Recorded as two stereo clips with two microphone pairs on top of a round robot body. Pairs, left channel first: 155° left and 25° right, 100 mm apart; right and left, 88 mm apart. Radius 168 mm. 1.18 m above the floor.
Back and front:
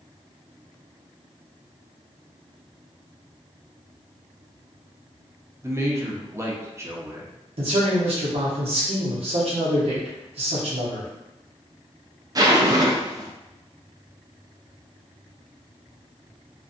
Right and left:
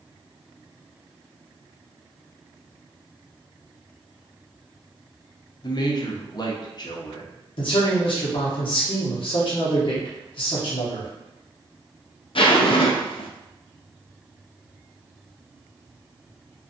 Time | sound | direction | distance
5.6 | a man speaking | 90° right | 0.8 m
7.6 | a man speaking | 55° right | 0.7 m
12.3 | a zipper | 85° right | 0.6 m